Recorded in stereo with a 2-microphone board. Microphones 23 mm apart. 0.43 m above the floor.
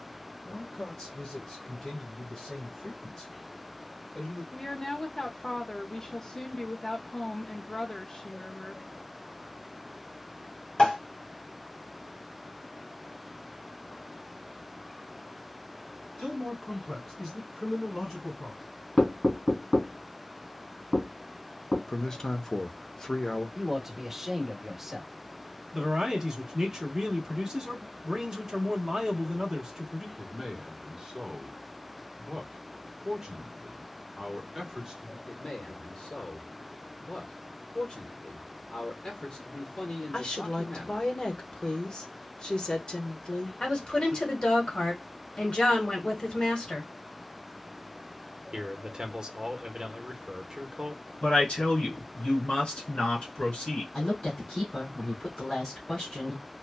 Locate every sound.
0.5 s a man speaking: 15° left (ahead or behind), 3 m
4.5 s a woman speaking: 20° left (ahead or behind), 0.7 m
10.8 s a pop: 45° left (ahead or behind), 3.5 m
16.2 s a man speaking: 10° left (ahead or behind), 2 m
19.0 s knocking: 20° left (ahead or behind), 2.5 m
21.9 s a man speaking: 25° left (ahead or behind), 0.8 m
23.6 s a man speaking: 10° right (ahead or behind), 1.2 m
25.7 s a man speaking: 20° right (ahead or behind), 1.1 m
30.2 s a man speaking: 20° right (ahead or behind), 1.3 m
35.3 s a man speaking: 35° left (ahead or behind), 1.1 m
40.1 s a woman speaking: 40° left (ahead or behind), 1.1 m
43.6 s a woman speaking: 45° left (ahead or behind), 1.5 m
48.5 s a man speaking: 30° right (ahead or behind), 1.0 m
51.2 s a woman speaking: 55° left (ahead or behind), 2.5 m
53.9 s a woman speaking: 40° left (ahead or behind), 2.5 m